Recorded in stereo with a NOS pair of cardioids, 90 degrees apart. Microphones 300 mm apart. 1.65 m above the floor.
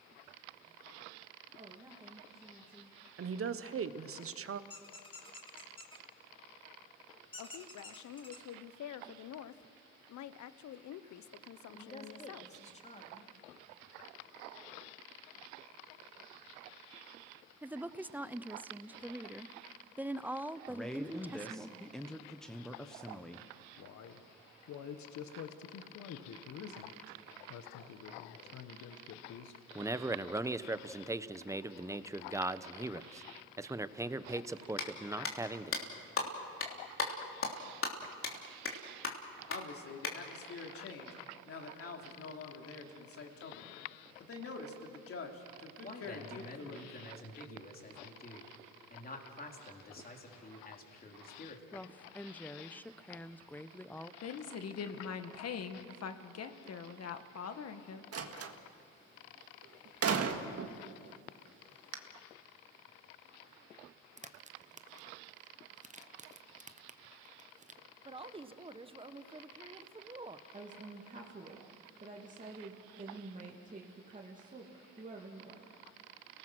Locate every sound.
1.6 s a woman speaking: 20° right, 2.5 m; by 3.0 s 15° left, 3 m
3.2 s a woman speaking: 45° right, 1.1 m
4.7 s a squeak: 15° left, 2.5 m
7.4 s a woman speaking: 70° left, 1.0 m
11.7 s a woman speaking: 20° left, 3 m
17.6 s a woman speaking: 5° right, 0.7 m
20.7 s a man speaking: straight ahead, 1.1 m
23.8 s a man speaking: 70° left, 1.6 m
29.8 s a man speaking: 10° right, 0.9 m
34.8 s a clap: 45° left, 3.5 m
39.5 s a man speaking: 50° left, 3.5 m
45.8 s a man speaking: 30° left, 3.5 m
51.7 s a woman speaking: 5° left, 0.9 m
54.2 s a woman speaking: 55° left, 1.7 m
58.1 s a door slam: 55° right, 1.8 m
64.2 s a crack: 25° right, 0.9 m
68.0 s a woman speaking: 20° right, 1.2 m
70.5 s a woman speaking: 25° right, 2.5 m